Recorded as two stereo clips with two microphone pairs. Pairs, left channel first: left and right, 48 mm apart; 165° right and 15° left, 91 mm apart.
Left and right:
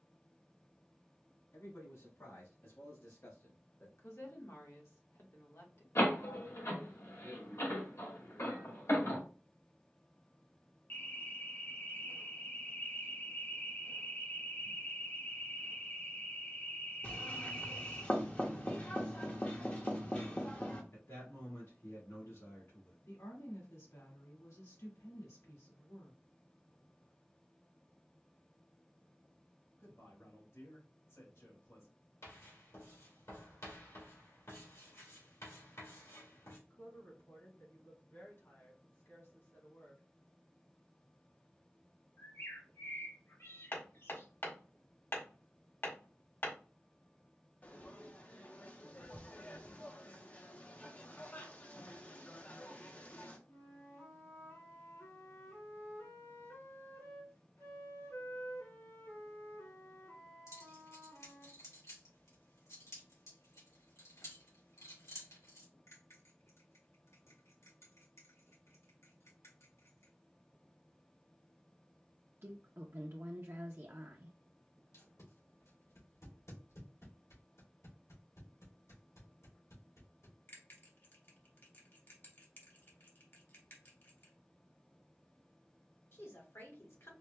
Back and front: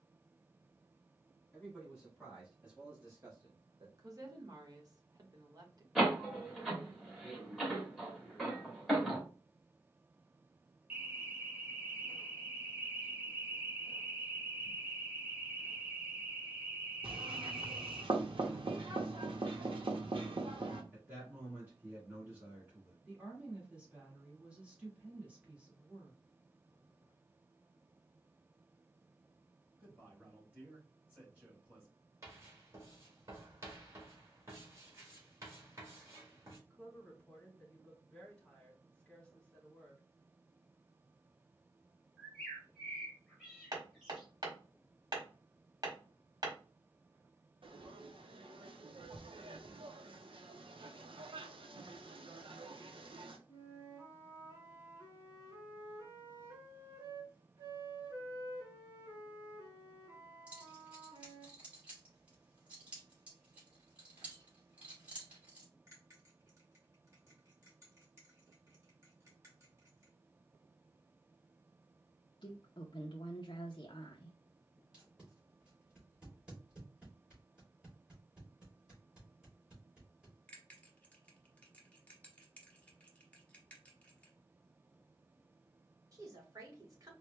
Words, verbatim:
Everybody was surprised, as well as disgusted, that Cosette and Marius had been elected. At that moment, he had no desire to live. The arming of his battery was a stupendous piece of work. Goodbye, Ronald dear, said Joe pleasantly. Clover reported that he looked very tired and scarcely said a word. Duke opened one drowsy eye. She's afraid he's come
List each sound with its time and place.
1.5 s a man speaking: 110° left, 2 m; by 3.9 s 35° left, 1.0 m
4.0 s a woman speaking: 60° left, 1.2 m
6.0 s a door slam: 105° left, 1.8 m
10.9 s an alarm: 75° left, 0.9 m
17.0 s knocking: 35° left, 0.9 m
20.9 s a man speaking: 85° left, 2 m
23.1 s a woman speaking: 90° left, 2.0 m
29.8 s a man speaking: 85° left, 3 m
32.2 s writing: 75° left, 1.8 m
36.7 s a woman speaking: 115° left, 1.8 m
42.2 s a bird: 100° left, 2 m
43.7 s hammering: 55° left, 1.5 m
47.6 s frying: 30° left, 0.7 m
53.5 s a flute: 80° left, 2.5 m
60.5 s keys jangling: 90° left, 2.5 m
65.9 s a bell: 75° left, 2.5 m
72.4 s a woman speaking: 125° right, 0.6 m
74.9 s tape being pulled: 95° left, 2.5 m
80.5 s a bell: 120° left, 1.0 m
86.1 s a woman speaking: 65° left, 1.3 m